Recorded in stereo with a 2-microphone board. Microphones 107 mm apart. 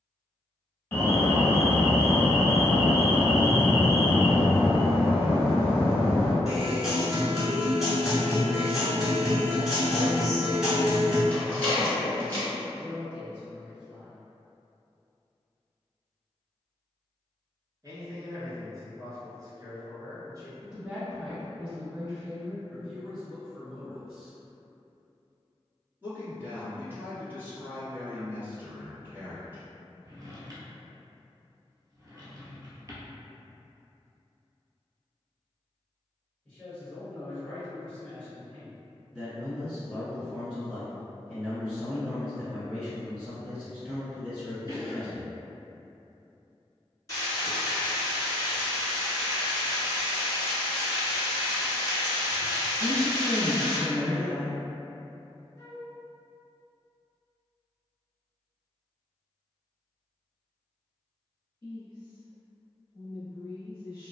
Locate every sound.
0.9 s an alarm: 20° left (ahead or behind), 1.0 m
6.5 s a guitar: 5° right (ahead or behind), 1.0 m
11.3 s a rattle: 15° left (ahead or behind), 1.5 m
12.7 s a man speaking: 10° right (ahead or behind), 1.5 m
17.8 s a man speaking: 35° right (ahead or behind), 1.4 m
20.6 s a woman speaking: 10° right (ahead or behind), 1.2 m
22.7 s a man speaking: 5° right (ahead or behind), 1.7 m
26.0 s a man speaking: 20° right (ahead or behind), 1.2 m
30.0 s a drawer: 35° right (ahead or behind), 0.7 m
36.5 s a man speaking: 5° left (ahead or behind), 1.5 m
39.1 s a man speaking: 5° right (ahead or behind), 1.4 m
44.7 s a cough: 30° right (ahead or behind), 1.2 m
47.1 s frying: 30° left (ahead or behind), 1.9 m
52.8 s a woman speaking: 10° left (ahead or behind), 1.1 m
55.6 s a flute: 30° left (ahead or behind), 0.5 m
61.6 s a woman speaking: 20° left (ahead or behind), 1.1 m